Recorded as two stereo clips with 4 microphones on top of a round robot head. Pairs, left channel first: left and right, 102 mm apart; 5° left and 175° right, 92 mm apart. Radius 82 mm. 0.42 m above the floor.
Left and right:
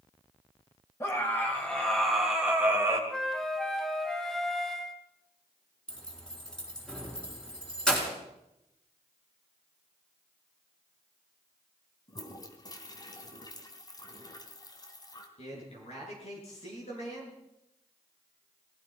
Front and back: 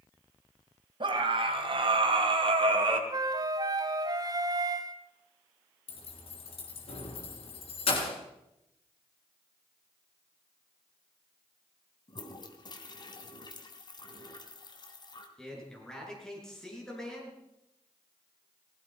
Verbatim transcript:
Did Eradicate see the man?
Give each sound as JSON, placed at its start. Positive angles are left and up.
{"t": 1.0, "sound": "a scream", "azimuth_deg": 160, "distance_m": 3.0}
{"t": 3.1, "sound": "a flute", "azimuth_deg": 175, "distance_m": 1.2}
{"t": 5.9, "sound": "keys jangling", "azimuth_deg": 10, "distance_m": 3.5}
{"t": 12.1, "sound": "a toilet flushing", "azimuth_deg": 40, "distance_m": 2.0}
{"t": 15.4, "sound": "a man speaking", "azimuth_deg": 85, "distance_m": 7.0}